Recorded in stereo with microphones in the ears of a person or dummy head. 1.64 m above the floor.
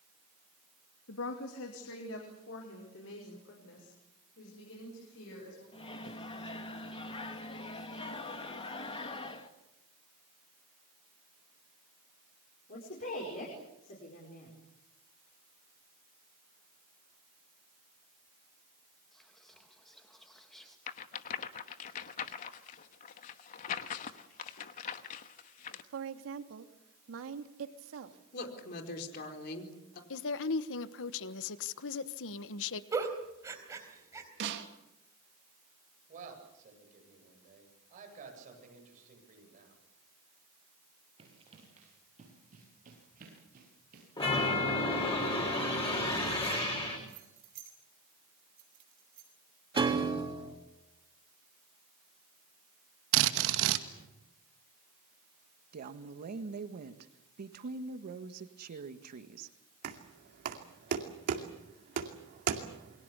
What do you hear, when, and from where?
1.1 s a woman speaking: 85° left, 2.5 m; by 5.6 s 70° left (ahead or behind), 9 m
5.7 s a microwave: 35° left (ahead or behind), 1.9 m
12.7 s a woman speaking: 50° left (ahead or behind), 5 m
19.1 s whispering: 10° left (ahead or behind), 3 m
20.9 s a rattle: 35° left (ahead or behind), 1.1 m
25.9 s a woman speaking: 75° right (ahead or behind), 2.5 m
28.3 s a woman speaking: 55° left (ahead or behind), 4.5 m
30.1 s a woman speaking: 75° left (ahead or behind), 1.3 m
32.9 s a giggle: 20° right (ahead or behind), 3.5 m
34.4 s a snare drum: 65° right (ahead or behind), 3.5 m
36.1 s a man speaking: 45° right (ahead or behind), 9 m
41.2 s running footsteps: 35° right (ahead or behind), 10 m; by 44.0 s 50° right (ahead or behind), 12 m
44.2 s a chime: 35° left (ahead or behind), 5.5 m
47.1 s keys jangling: 45° right (ahead or behind), 6.5 m
49.8 s a piano: 20° right (ahead or behind), 3 m
53.1 s a drill: 75° right (ahead or behind), 2 m
55.7 s a woman speaking: 45° right (ahead or behind), 1.7 m
59.8 s knocking: 45° right (ahead or behind), 2.5 m